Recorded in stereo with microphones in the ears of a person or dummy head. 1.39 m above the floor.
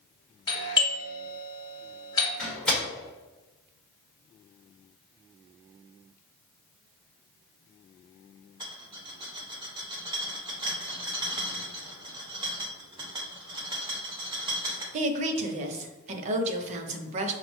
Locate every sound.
0.5 s a doorbell: 25° left (ahead or behind), 1.2 m
2.4 s a door slam: 5° left (ahead or behind), 1.5 m
8.6 s a rattle: 20° right (ahead or behind), 0.7 m
14.9 s a woman speaking: 40° right (ahead or behind), 0.6 m